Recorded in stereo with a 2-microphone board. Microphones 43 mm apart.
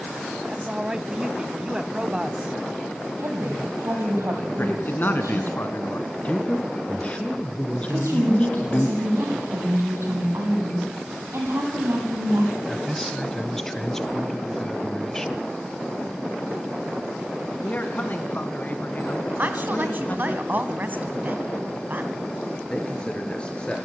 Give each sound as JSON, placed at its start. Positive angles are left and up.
{"t": 0.4, "sound": "a man speaking", "side_deg": -20, "distance_m": 1.1}
{"t": 3.2, "sound": "a woman speaking", "side_deg": -80, "distance_m": 7.0}
{"t": 4.6, "sound": "a man speaking", "side_deg": 50, "distance_m": 2.0}
{"t": 6.2, "sound": "a man speaking", "side_deg": 25, "distance_m": 2.5}
{"t": 7.9, "sound": "a woman speaking", "side_deg": -75, "distance_m": 8.0}
{"t": 12.7, "sound": "a man speaking", "side_deg": 10, "distance_m": 1.0}
{"t": 17.6, "sound": "a man speaking", "side_deg": 40, "distance_m": 2.0}
{"t": 19.4, "sound": "a woman speaking", "side_deg": -45, "distance_m": 1.7}
{"t": 22.7, "sound": "a man speaking", "side_deg": 25, "distance_m": 4.5}